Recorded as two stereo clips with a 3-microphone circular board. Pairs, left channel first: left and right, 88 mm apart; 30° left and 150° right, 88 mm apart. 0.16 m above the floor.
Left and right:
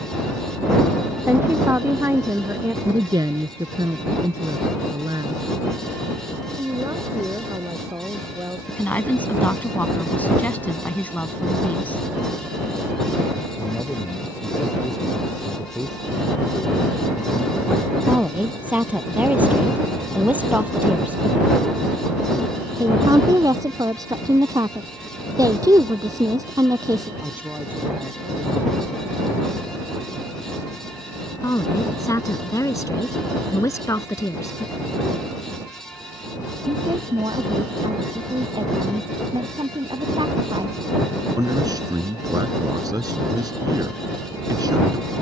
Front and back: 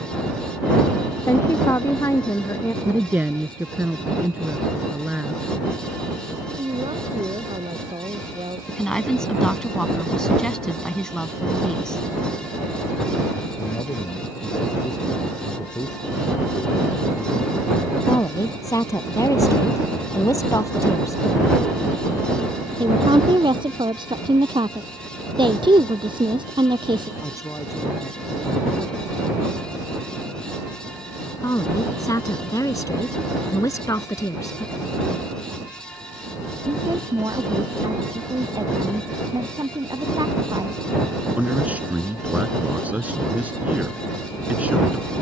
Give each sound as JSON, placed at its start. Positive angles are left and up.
{"t": 1.3, "sound": "a woman speaking", "azimuth_deg": -25}
{"t": 2.9, "sound": "a woman speaking", "azimuth_deg": -85}
{"t": 6.6, "sound": "a woman speaking", "azimuth_deg": -145}
{"t": 8.7, "sound": "a woman speaking", "azimuth_deg": 100}
{"t": 13.6, "sound": "a man speaking", "azimuth_deg": -5}
{"t": 18.1, "sound": "a woman speaking", "azimuth_deg": -20}
{"t": 22.8, "sound": "a woman speaking", "azimuth_deg": -135}
{"t": 27.2, "sound": "a woman speaking", "azimuth_deg": -20}
{"t": 31.4, "sound": "a woman speaking", "azimuth_deg": 60}
{"t": 36.7, "sound": "a woman speaking", "azimuth_deg": -110}
{"t": 41.4, "sound": "a man speaking", "azimuth_deg": -85}